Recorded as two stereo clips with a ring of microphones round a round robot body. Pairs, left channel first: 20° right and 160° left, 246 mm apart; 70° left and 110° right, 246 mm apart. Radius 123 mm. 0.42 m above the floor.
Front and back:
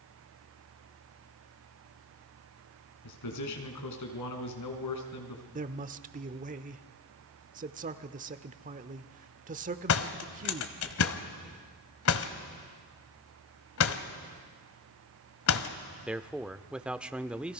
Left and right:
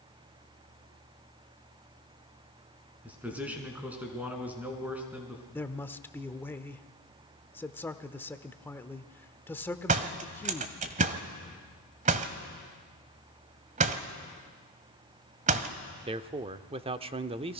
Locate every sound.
3.0 s a man speaking: 30° right, 4.5 m
5.5 s a man speaking: 140° left, 1.1 m
9.9 s a door slam: 55° right, 1.5 m
16.1 s a man speaking: 125° right, 0.8 m